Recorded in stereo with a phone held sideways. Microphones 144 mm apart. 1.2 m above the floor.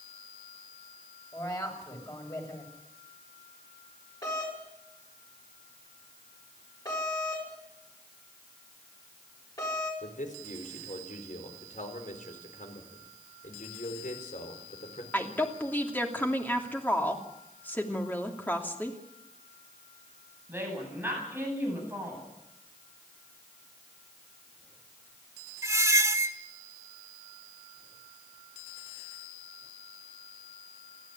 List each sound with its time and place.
1.3 s a woman speaking: 25° left (ahead or behind), 7 m
4.2 s a doorbell: 25° left (ahead or behind), 8 m
10.0 s a man speaking: 65° left (ahead or behind), 4.5 m
15.1 s a woman speaking: 15° left (ahead or behind), 3 m
20.5 s a woman speaking: 15° right (ahead or behind), 9.5 m
25.6 s a squeak: 20° right (ahead or behind), 1.3 m